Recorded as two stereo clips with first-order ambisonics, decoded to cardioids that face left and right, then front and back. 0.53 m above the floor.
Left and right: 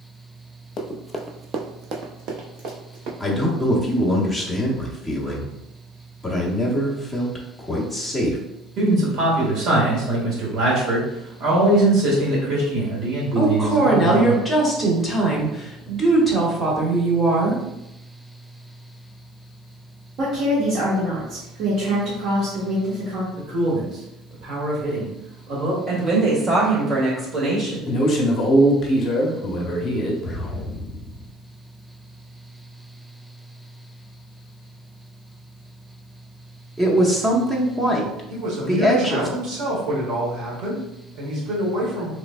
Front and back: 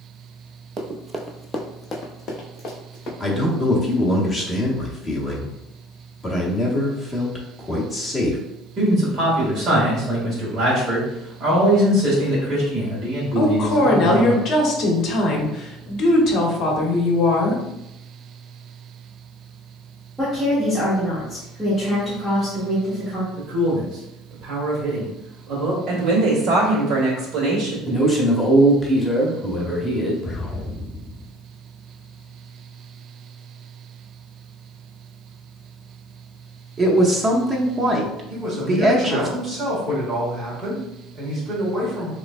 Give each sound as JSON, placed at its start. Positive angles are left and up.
{"t": 0.8, "sound": "running footsteps", "azimuth_deg": 135, "distance_m": 0.7}
{"t": 3.2, "sound": "a man speaking", "azimuth_deg": 0, "distance_m": 0.7}
{"t": 8.8, "sound": "a man speaking", "azimuth_deg": -120, "distance_m": 1.8}
{"t": 13.3, "sound": "a woman speaking", "azimuth_deg": -5, "distance_m": 0.9}
{"t": 20.2, "sound": "a woman speaking", "azimuth_deg": -90, "distance_m": 1.1}
{"t": 23.4, "sound": "a man speaking", "azimuth_deg": -140, "distance_m": 1.7}
{"t": 25.9, "sound": "a woman speaking", "azimuth_deg": -150, "distance_m": 1.6}
{"t": 27.9, "sound": "a man speaking", "azimuth_deg": 65, "distance_m": 0.8}
{"t": 30.2, "sound": "an explosion", "azimuth_deg": 10, "distance_m": 0.8}
{"t": 36.8, "sound": "a woman speaking", "azimuth_deg": -145, "distance_m": 0.6}
{"t": 38.3, "sound": "a man speaking", "azimuth_deg": -105, "distance_m": 1.6}